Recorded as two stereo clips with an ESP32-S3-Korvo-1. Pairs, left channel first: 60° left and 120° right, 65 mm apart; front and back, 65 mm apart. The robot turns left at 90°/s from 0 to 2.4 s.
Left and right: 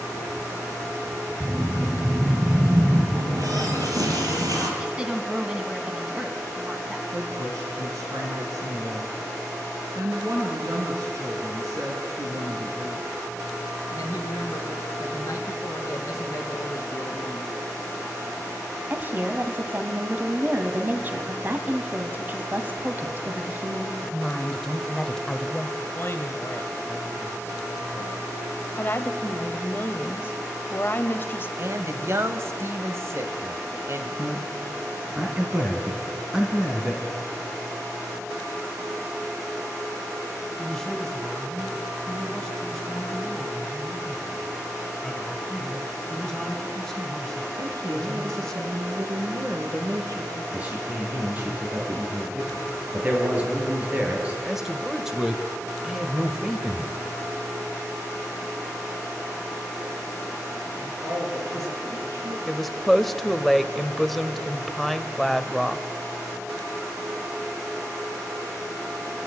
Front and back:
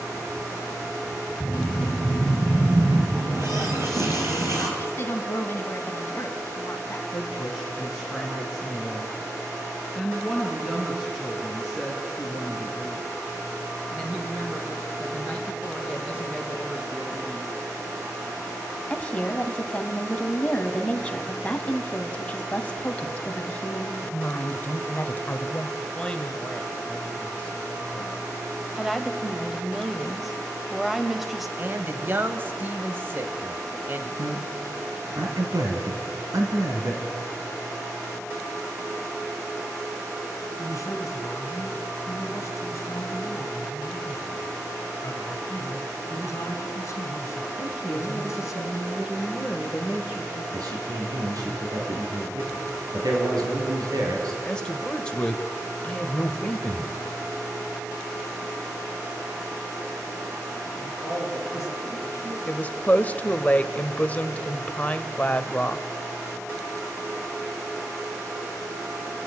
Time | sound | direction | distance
1.4 | a whoosh | 60° right | 8.5 m
3.1 | a running tap | 135° right | 5.5 m
4.8 | a woman speaking | 50° right | 3 m
7.1 | a woman speaking | 100° right | 3.5 m
13.9 | a man speaking | 105° left | 2.5 m
18.9 | a woman speaking | 65° right | 1.9 m
24.0 | a woman speaking | 10° right | 1.0 m
25.8 | a man speaking | 65° left | 1.5 m
28.8 | a woman speaking | 95° left | 1.2 m
31.6 | a man speaking | 140° right | 1.7 m
34.2 | a man speaking | 165° left | 2.5 m
40.6 | a man speaking | 20° right | 3 m
47.6 | a woman speaking | 115° right | 4.5 m
50.5 | a man speaking | 170° left | 6 m
54.5 | a man speaking | 50° right | 1.0 m
60.8 | a man speaking | 155° right | 10 m
62.5 | a woman speaking | 25° right | 0.9 m